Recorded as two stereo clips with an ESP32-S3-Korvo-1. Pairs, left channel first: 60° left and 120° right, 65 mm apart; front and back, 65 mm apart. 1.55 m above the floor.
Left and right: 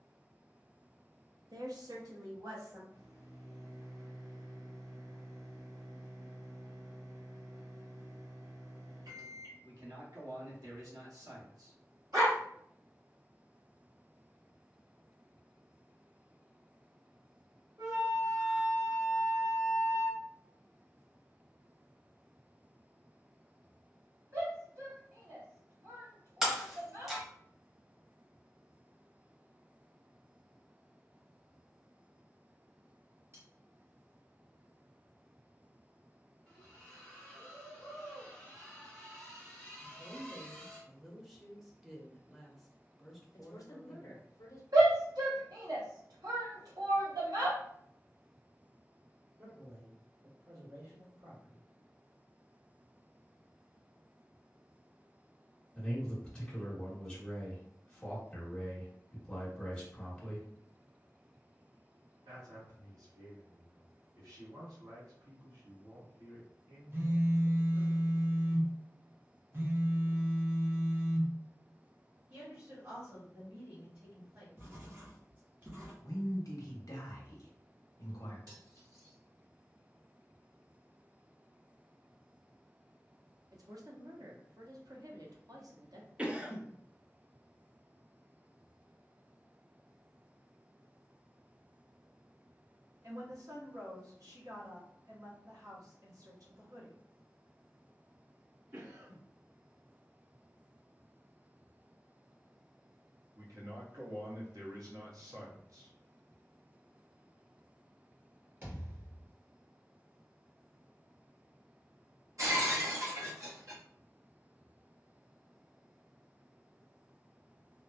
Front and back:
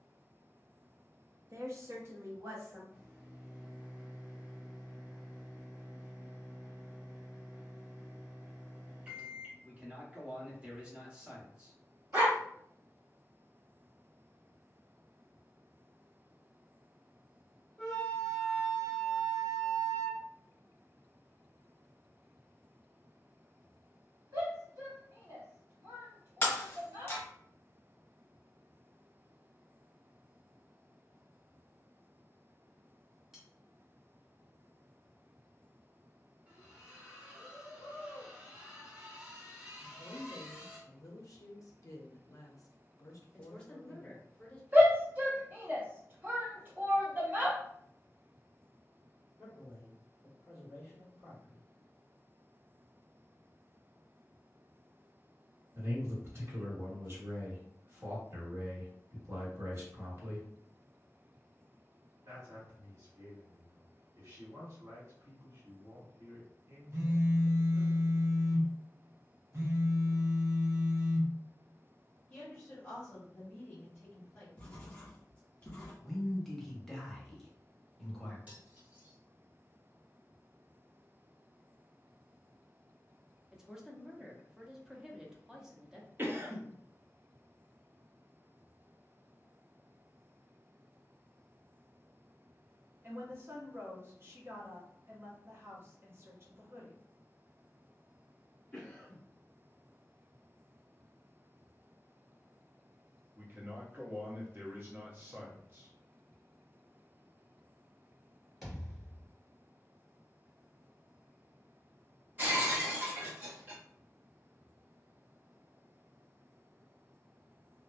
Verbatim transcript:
There certainly was some. We cannot go on if there is not silence. Did at last burst forth. It's worse than murder. Mister Penis, turn toward the mouth. Crippling the preservation of property. The name of the particular one was Ray. Faulkner Ray, replied Bryce promptly. That's Anthony's feeling, you know. If she once likes people, she won't hear it in. He understood also that the meeting had taken place. When did he die? Inquired. It's worse than murder, for it is prohibited twice in the decade. And when the sun rose, she got up and left the house in search of the hoodie. We cannot go on if there is not silence.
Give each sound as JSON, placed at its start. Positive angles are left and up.
{"t": 1.5, "sound": "a woman speaking", "azimuth_deg": -140, "distance_m": 0.5}
{"t": 2.9, "sound": "a microwave", "azimuth_deg": -110, "distance_m": 0.7}
{"t": 9.6, "sound": "a man speaking", "azimuth_deg": -110, "distance_m": 1.3}
{"t": 12.1, "sound": "a dog barking", "azimuth_deg": -130, "distance_m": 1.7}
{"t": 17.8, "sound": "a flute", "azimuth_deg": -85, "distance_m": 1.5}
{"t": 24.3, "sound": "a shout", "azimuth_deg": -155, "distance_m": 1.2}
{"t": 26.4, "sound": "breaking glass", "azimuth_deg": -40, "distance_m": 0.9}
{"t": 33.3, "sound": "cutlery clinking", "azimuth_deg": -100, "distance_m": 1.0}
{"t": 36.5, "sound": "a splash", "azimuth_deg": 125, "distance_m": 1.0}
{"t": 39.8, "sound": "a woman speaking", "azimuth_deg": -35, "distance_m": 0.5}
{"t": 43.3, "sound": "a woman speaking", "azimuth_deg": 75, "distance_m": 0.8}
{"t": 44.7, "sound": "a shout", "azimuth_deg": -120, "distance_m": 1.0}
{"t": 49.4, "sound": "a man speaking", "azimuth_deg": -100, "distance_m": 1.4}
{"t": 55.8, "sound": "a man speaking", "azimuth_deg": 135, "distance_m": 1.3}
{"t": 62.2, "sound": "a man speaking", "azimuth_deg": -130, "distance_m": 1.6}
{"t": 66.9, "sound": "a phone buzzing", "azimuth_deg": -155, "distance_m": 0.6}
{"t": 72.3, "sound": "a woman speaking", "azimuth_deg": -70, "distance_m": 1.3}
{"t": 74.6, "sound": "writing", "azimuth_deg": -65, "distance_m": 1.4}
{"t": 76.0, "sound": "a man speaking", "azimuth_deg": 85, "distance_m": 0.9}
{"t": 78.5, "sound": "cutlery clinking", "azimuth_deg": -115, "distance_m": 1.8}
{"t": 83.5, "sound": "a woman speaking", "azimuth_deg": -100, "distance_m": 0.7}
{"t": 86.2, "sound": "a cough", "azimuth_deg": 180, "distance_m": 0.5}
{"t": 93.0, "sound": "a woman speaking", "azimuth_deg": -135, "distance_m": 1.0}
{"t": 98.7, "sound": "a cough", "azimuth_deg": -85, "distance_m": 0.7}
{"t": 103.3, "sound": "a man speaking", "azimuth_deg": -130, "distance_m": 0.9}
{"t": 108.6, "sound": "a thud", "azimuth_deg": -90, "distance_m": 1.8}
{"t": 112.4, "sound": "breaking glass", "azimuth_deg": -125, "distance_m": 1.0}